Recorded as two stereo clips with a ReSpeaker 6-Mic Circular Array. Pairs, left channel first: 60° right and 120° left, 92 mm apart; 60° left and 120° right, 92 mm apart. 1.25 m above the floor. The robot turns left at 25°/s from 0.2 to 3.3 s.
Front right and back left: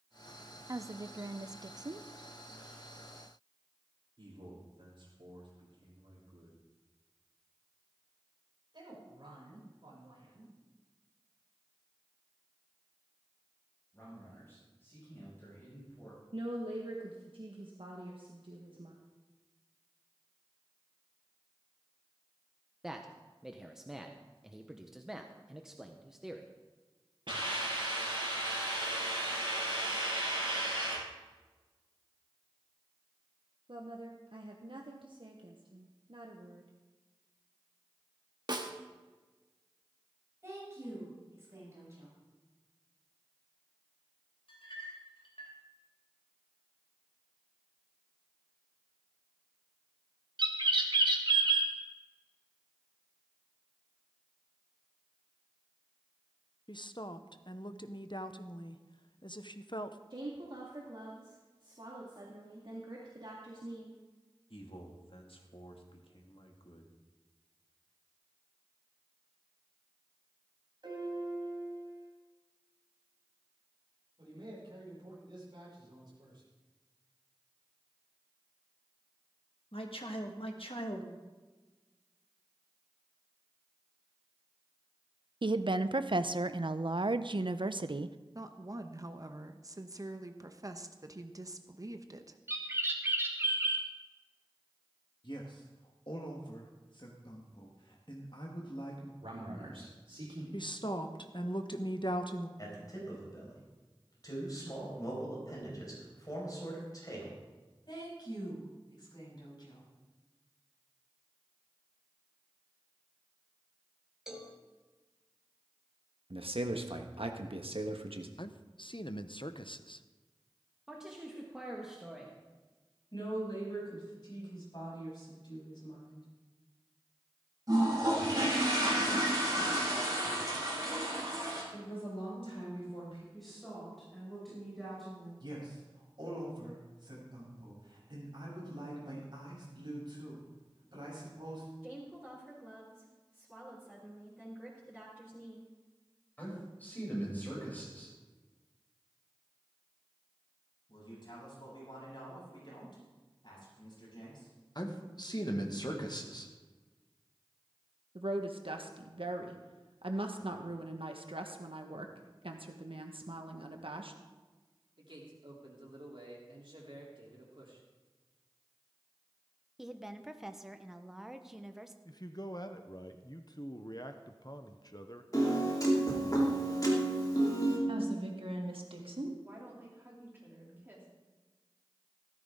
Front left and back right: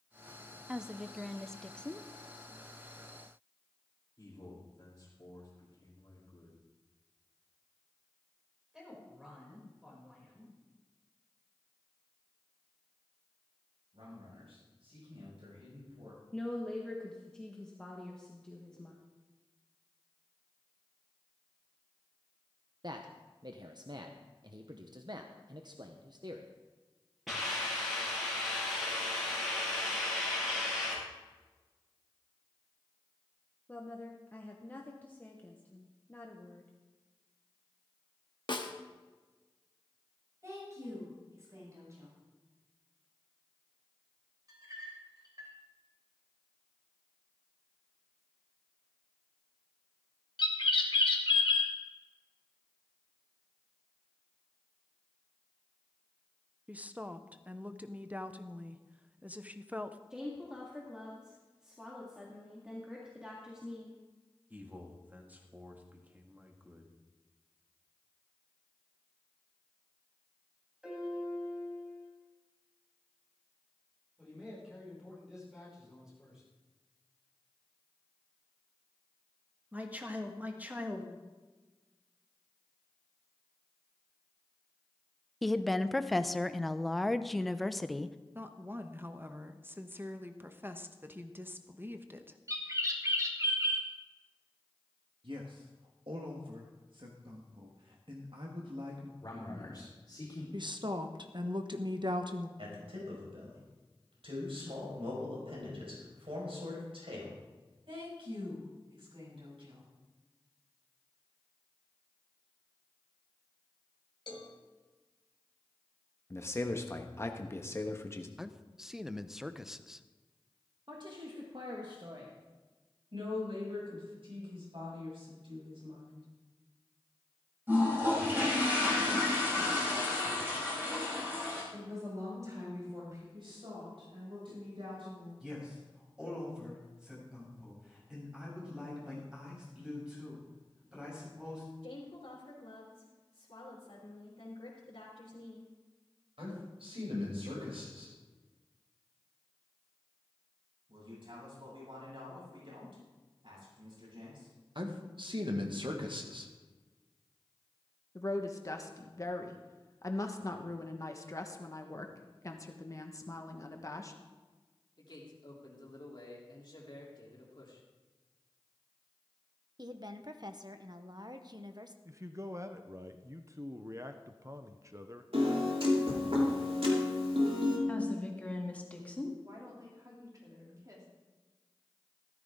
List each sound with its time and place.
0.7 s a woman speaking: 165° left, 0.5 m; by 2.1 s 130° left, 0.5 m
4.2 s a man speaking: 115° left, 3 m
8.7 s a woman speaking: 155° left, 6.5 m
13.9 s a man speaking: 125° right, 6.5 m
16.3 s a woman speaking: 140° left, 1.4 m
22.8 s a man speaking: 155° right, 0.8 m
27.3 s a hiss: 150° left, 6.5 m
33.7 s a woman speaking: 130° left, 1.1 m
38.5 s a snare drum: 90° left, 1.1 m
40.4 s a woman speaking: straight behind, 6.5 m
44.5 s a clink: 75° right, 3.5 m
50.4 s a bird: 90° left, 1.5 m
56.7 s a woman speaking: 50° right, 0.7 m
60.1 s a woman speaking: 160° left, 1.9 m
64.5 s a man speaking: 50° right, 2.0 m
70.8 s a piano: 160° left, 3.5 m
74.2 s a man speaking: 160° left, 5.5 m
79.7 s a man speaking: 50° right, 1.7 m
85.4 s a woman speaking: 150° left, 0.6 m
88.3 s a woman speaking: 175° left, 0.8 m
92.5 s a bird: 175° right, 1.5 m
95.2 s a man speaking: 90° right, 1.4 m
99.2 s a man speaking: 110° left, 4 m
100.5 s a woman speaking: 85° right, 1.1 m
102.6 s a man speaking: 105° right, 5 m
107.9 s a woman speaking: 100° right, 6.5 m
114.3 s a cowbell: 40° left, 1.9 m
116.3 s a man speaking: 120° left, 1.2 m
118.4 s a man speaking: 35° right, 0.6 m
120.9 s a woman speaking: 155° right, 1.7 m
123.1 s a woman speaking: 100° right, 7.5 m
127.7 s a toilet flushing: 170° left, 6 m
131.7 s a woman speaking: 75° right, 6 m
133.3 s a woman speaking: 145° right, 6.5 m
135.4 s a man speaking: 160° left, 7.5 m
141.8 s a woman speaking: 35° left, 3 m
146.4 s a man speaking: 130° right, 7 m
150.9 s a man speaking: 95° right, 8 m
154.8 s a man speaking: 95° right, 1.7 m
158.2 s a woman speaking: 115° left, 1.4 m
165.0 s a man speaking: 95° left, 3 m
169.8 s a woman speaking: 155° right, 0.9 m
172.1 s a man speaking: 75° right, 0.7 m
175.3 s a piano: 110° right, 2.5 m
177.9 s a woman speaking: 135° left, 1.8 m
179.4 s a woman speaking: 170° right, 3 m